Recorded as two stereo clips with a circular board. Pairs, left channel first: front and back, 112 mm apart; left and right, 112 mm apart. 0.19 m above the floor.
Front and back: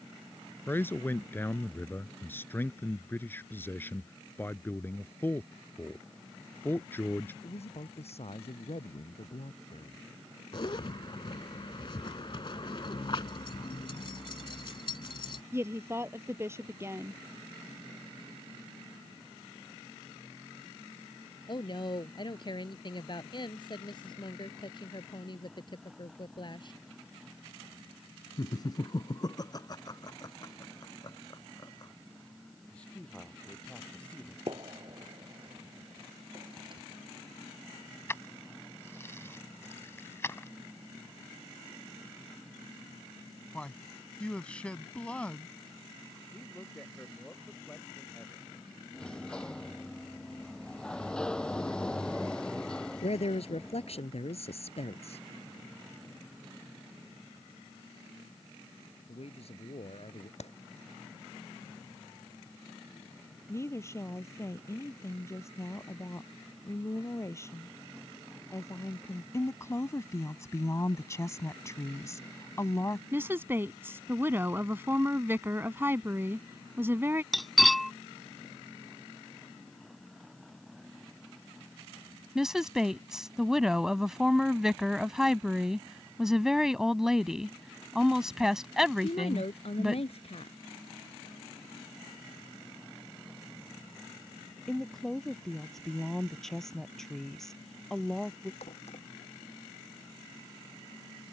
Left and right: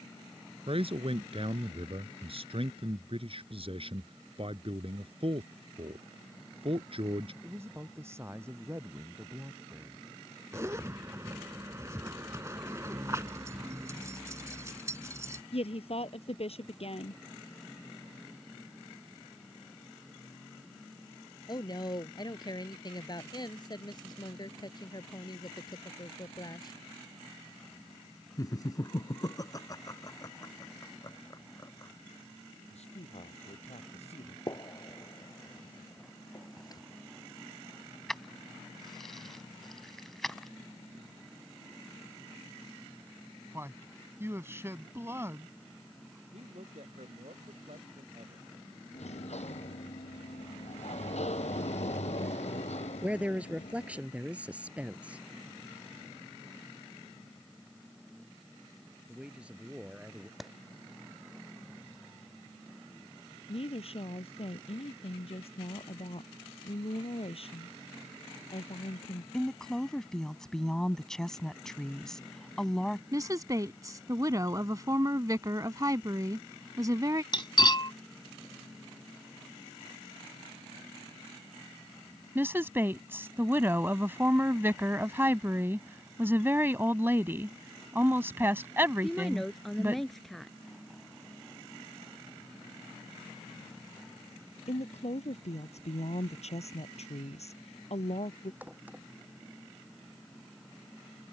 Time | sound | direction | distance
0.7 | a man speaking | 70° right | ?
7.4 | a man speaking | 20° right | ?
10.5 | a zipper | 30° right | ?
15.5 | a woman speaking | 115° left | ?
21.5 | a woman speaking | 40° left | ?
28.4 | laughter | 40° left | ?
32.6 | a man speaking | 80° left | ?
34.5 | a gunshot | 140° left | ?
38.1 | keys jangling | 5° left | ?
43.5 | a man speaking | 65° right | ?
46.3 | a man speaking | 80° right | ?
48.9 | a sliding door | 80° left | ?
53.0 | a man speaking | 10° right | ?
59.1 | a man speaking | 10° right | ?
60.4 | a clap | straight ahead | ?
63.5 | a woman speaking | 65° left | ?
69.3 | a woman speaking | 10° left | ?
73.1 | a woman speaking | 125° right | ?
77.3 | cutlery clinking | 90° left | ?
82.3 | a woman speaking | 105° right | ?
89.0 | a woman speaking | 5° left | ?
94.7 | a woman speaking | 85° left | ?
98.6 | a crack | 15° right | ?